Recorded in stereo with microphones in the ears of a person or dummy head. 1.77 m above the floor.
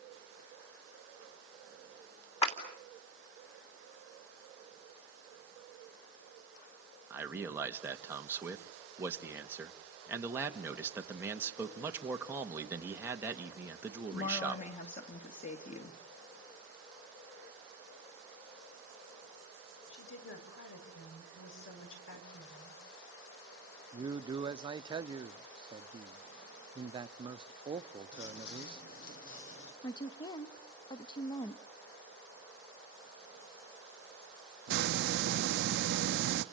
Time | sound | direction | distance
2.4 | a clap | 35° left (ahead or behind) | 3.5 m
7.1 | a man speaking | 15° right (ahead or behind) | 2.0 m
14.1 | a woman speaking | 50° left (ahead or behind) | 3 m
19.9 | a woman speaking | 75° left (ahead or behind) | 6 m
23.9 | a man speaking | 20° right (ahead or behind) | 0.8 m
28.1 | footsteps | 60° left (ahead or behind) | 5 m
29.8 | a woman speaking | 30° left (ahead or behind) | 1.0 m
34.7 | a hiss | 55° right (ahead or behind) | 0.6 m